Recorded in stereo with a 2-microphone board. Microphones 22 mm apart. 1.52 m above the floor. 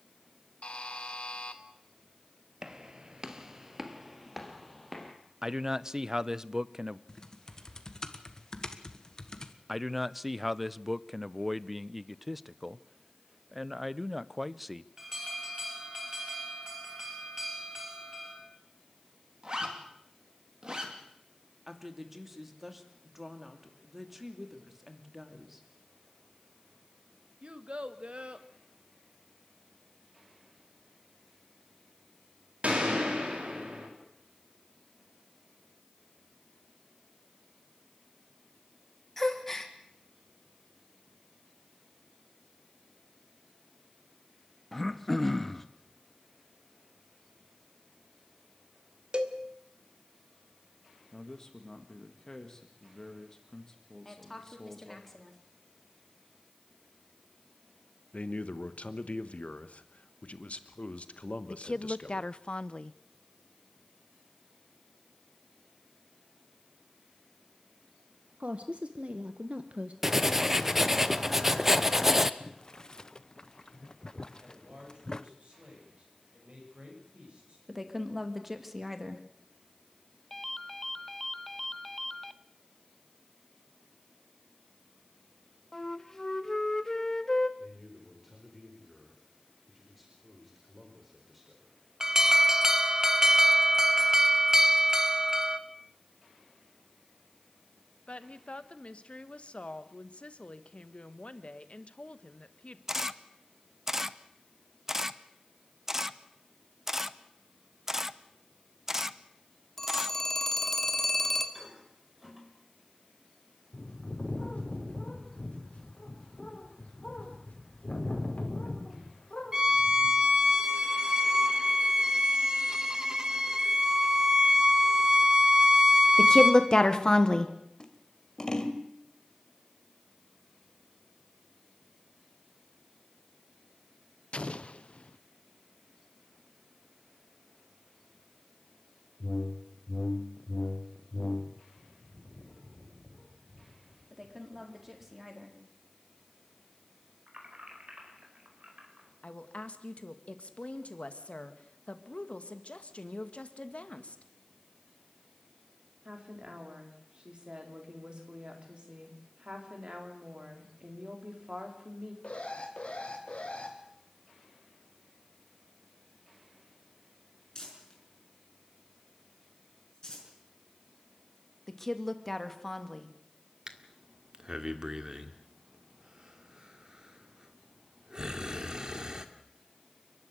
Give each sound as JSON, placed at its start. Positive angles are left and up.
{"t": 0.6, "sound": "a buzzer", "side_deg": 55, "distance_m": 1.6}
{"t": 2.6, "sound": "footsteps", "side_deg": -35, "distance_m": 2.0}
{"t": 5.4, "sound": "a man speaking", "side_deg": -25, "distance_m": 0.7}
{"t": 7.1, "sound": "typing on a keyboard", "side_deg": 30, "distance_m": 1.5}
{"t": 9.7, "sound": "a man speaking", "side_deg": -5, "distance_m": 0.6}
{"t": 15.0, "sound": "an alarm", "side_deg": -25, "distance_m": 6.0}
{"t": 19.4, "sound": "a zipper", "side_deg": -35, "distance_m": 3.5}
{"t": 21.7, "sound": "a woman speaking", "side_deg": -10, "distance_m": 2.5}
{"t": 27.4, "sound": "a child speaking", "side_deg": -55, "distance_m": 1.5}
{"t": 32.6, "sound": "a gunshot", "side_deg": -85, "distance_m": 4.5}
{"t": 39.2, "sound": "a gasp", "side_deg": 15, "distance_m": 2.0}
{"t": 44.7, "sound": "throat clearing", "side_deg": 10, "distance_m": 1.1}
{"t": 49.1, "sound": "a cowbell", "side_deg": -50, "distance_m": 1.5}
{"t": 51.1, "sound": "a man speaking", "side_deg": 25, "distance_m": 1.8}
{"t": 54.0, "sound": "a woman speaking", "side_deg": 10, "distance_m": 4.0}
{"t": 58.1, "sound": "a man speaking", "side_deg": 75, "distance_m": 1.3}
{"t": 61.5, "sound": "a woman speaking", "side_deg": 50, "distance_m": 0.6}
{"t": 68.4, "sound": "a woman speaking", "side_deg": -70, "distance_m": 1.2}
{"t": 70.0, "sound": "writing", "side_deg": -15, "distance_m": 0.9}
{"t": 72.4, "sound": "boiling", "side_deg": 35, "distance_m": 0.6}
{"t": 74.3, "sound": "a man speaking", "side_deg": -60, "distance_m": 8.5}
{"t": 77.7, "sound": "a woman speaking", "side_deg": -10, "distance_m": 1.9}
{"t": 80.3, "sound": "a ringtone", "side_deg": 10, "distance_m": 0.8}
{"t": 85.7, "sound": "a flute", "side_deg": 20, "distance_m": 1.2}
{"t": 87.6, "sound": "a man speaking", "side_deg": -5, "distance_m": 4.5}
{"t": 92.0, "sound": "an alarm", "side_deg": -25, "distance_m": 1.2}
{"t": 98.1, "sound": "a woman speaking", "side_deg": 65, "distance_m": 1.3}
{"t": 102.9, "sound": "a camera shutter", "side_deg": -20, "distance_m": 0.7}
{"t": 109.8, "sound": "a phone ringing", "side_deg": 10, "distance_m": 1.9}
{"t": 111.5, "sound": "a toilet flushing", "side_deg": -5, "distance_m": 5.0}
{"t": 113.7, "sound": "a bird", "side_deg": 80, "distance_m": 5.0}
{"t": 119.5, "sound": "a violin", "side_deg": -30, "distance_m": 1.3}
{"t": 126.2, "sound": "a woman speaking", "side_deg": 35, "distance_m": 1.4}
{"t": 127.8, "sound": "scissors", "side_deg": 35, "distance_m": 1.9}
{"t": 134.3, "sound": "an explosion", "side_deg": 60, "distance_m": 0.7}
{"t": 139.2, "sound": "a whoosh", "side_deg": 65, "distance_m": 0.6}
{"t": 141.8, "sound": "a bird", "side_deg": -20, "distance_m": 8.0}
{"t": 144.1, "sound": "a woman speaking", "side_deg": -15, "distance_m": 4.5}
{"t": 147.3, "sound": "keys jangling", "side_deg": -75, "distance_m": 5.0}
{"t": 149.2, "sound": "a woman speaking", "side_deg": 70, "distance_m": 1.9}
{"t": 156.1, "sound": "a woman speaking", "side_deg": -50, "distance_m": 4.5}
{"t": 162.2, "sound": "an alarm", "side_deg": 65, "distance_m": 4.0}
{"t": 167.6, "sound": "crumpling", "side_deg": 30, "distance_m": 6.5}
{"t": 171.7, "sound": "a woman speaking", "side_deg": 10, "distance_m": 1.9}
{"t": 173.7, "sound": "breathing", "side_deg": -35, "distance_m": 1.6}